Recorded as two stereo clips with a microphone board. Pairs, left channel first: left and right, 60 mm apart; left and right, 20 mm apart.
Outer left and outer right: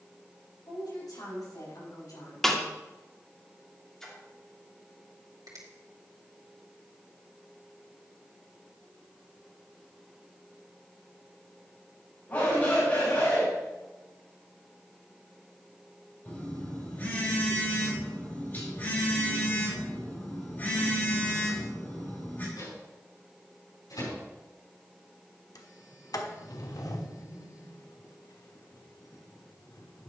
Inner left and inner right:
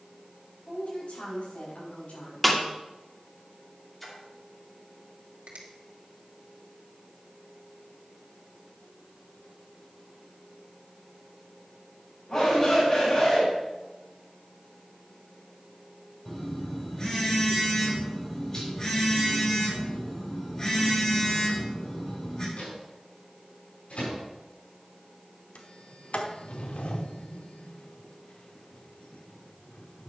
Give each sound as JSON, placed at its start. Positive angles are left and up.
{"t": 0.7, "sound": "a woman speaking", "side_deg": 80, "distance_m": 5.5}
{"t": 2.4, "sound": "a snare drum", "side_deg": 5, "distance_m": 1.4}
{"t": 4.0, "sound": "a splash", "side_deg": 5, "distance_m": 2.5}
{"t": 5.5, "sound": "a finger snap", "side_deg": -70, "distance_m": 2.0}
{"t": 12.3, "sound": "a shout", "side_deg": 35, "distance_m": 3.5}
{"t": 16.2, "sound": "a phone buzzing", "side_deg": 30, "distance_m": 4.0}
{"t": 22.6, "sound": "a microwave", "side_deg": 90, "distance_m": 5.5}
{"t": 25.6, "sound": "a sliding door", "side_deg": 70, "distance_m": 1.1}